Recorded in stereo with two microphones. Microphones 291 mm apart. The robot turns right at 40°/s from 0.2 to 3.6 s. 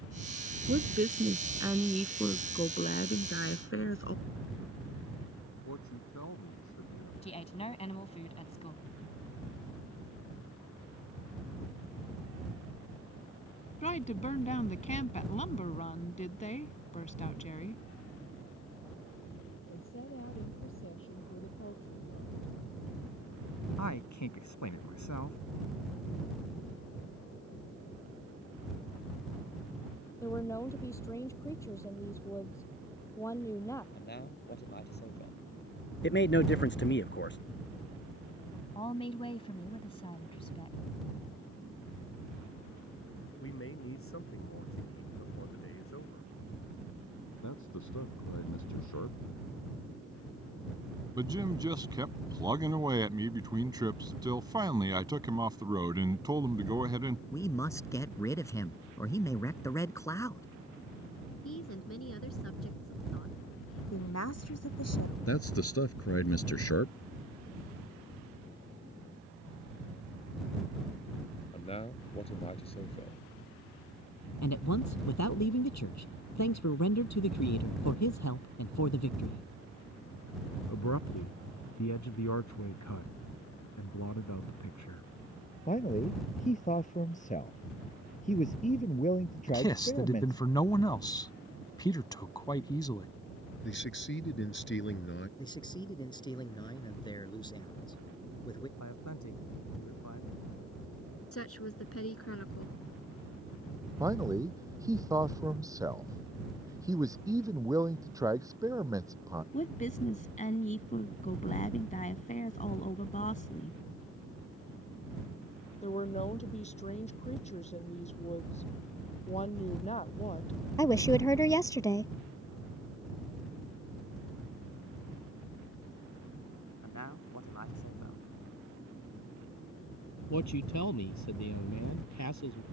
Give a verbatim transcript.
What business had me for go blabbing thy affairs? Oh, what you tell me, Sabina? She ate no animal food at school. Tried to burn down the camp at Lumber Run, did they? Burst out Jerry. And set out in procession for the poultry run. I can't explain it myself. There were known to be strange creatures in these woods. One knew not. And now, what am I to say then? It made no difference to me, of course. All made way for me with a silent respect. We may need something more before the day is over. That's the stuff, cried Mister Sharp. But Jim just kept plugging away at me between trips until finally I took him off the road and told him to go ahead and... We must get rid of him, or he may wreck the Red Cloud. These and many other subjects of thought. The masters of the show. That's the stuff, cried Mister Sharp. And now, what am I to say further? And at once, without leaving the church, thanks were rendered to the Creator for his help and for the victory. Abruptly, the edge of the archway cut and blotted out the picture. Finally, he thought for himself. He was even willing to try experiments. Kiss that had been for no one else. Peter took quite easily. They succeeded in stealing nine. They succeeded in stealing nine of their loose ends, with which by a plenty. Such was the petty chronicle. Finally, he thought for himself. He was even willing to try experiments upon. What business an ye for go blabbing thy affairs all over Bosley? There were known to be strange creatures in these woods. One knew not what. I wish you had heard her yesterday. And now, what am I to say about? What you tell me, said the young man, passes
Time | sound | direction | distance
0.7 | a woman speaking | 55° right | ?
5.6 | a man speaking | 75° left (ahead or behind) | ?
7.2 | a woman speaking | 20° left (ahead or behind) | ?
13.8 | a woman speaking | 25° left (ahead or behind) | ?
19.7 | a woman speaking | 45° left (ahead or behind) | ?
23.8 | a man speaking | 70° left (ahead or behind) | ?
30.2 | a woman speaking | 10° left (ahead or behind) | ?
34.0 | a man speaking | 35° left (ahead or behind) | ?
36.0 | a man speaking | 40° left (ahead or behind) | ?
38.8 | a woman speaking | 20° left (ahead or behind) | ?
43.4 | a man speaking | 45° left (ahead or behind) | ?
47.4 | a man speaking | 80° left | ?
51.2 | a man speaking | 15° right (ahead or behind) | ?
57.3 | a man speaking | 10° left (ahead or behind) | ?
61.4 | a woman speaking | 55° left (ahead or behind) | ?
63.9 | a woman speaking | 60° left (ahead or behind) | ?
65.3 | a man speaking | 55° left (ahead or behind) | ?
71.5 | a man speaking | 20° left (ahead or behind) | ?
74.4 | a man speaking | 65° left (ahead or behind) | ?
80.7 | a man speaking | 70° left (ahead or behind) | ?
85.7 | a man speaking | 25° left (ahead or behind) | ?
89.5 | a man speaking | 15° left (ahead or behind) | ?
93.6 | a man speaking | 40° left (ahead or behind) | ?
95.4 | a man speaking | 15° left (ahead or behind) | ?
98.8 | a man speaking | 75° left (ahead or behind) | ?
101.3 | a woman speaking | 55° left (ahead or behind) | ?
104.0 | a man speaking | 10° right (ahead or behind) | ?
109.5 | a woman speaking | 25° left (ahead or behind) | ?
115.8 | a woman speaking | 20° left (ahead or behind) | ?
120.8 | a woman speaking | 10° left (ahead or behind) | ?
126.8 | a man speaking | 85° left | ?
130.3 | a man speaking | 70° left (ahead or behind) | ?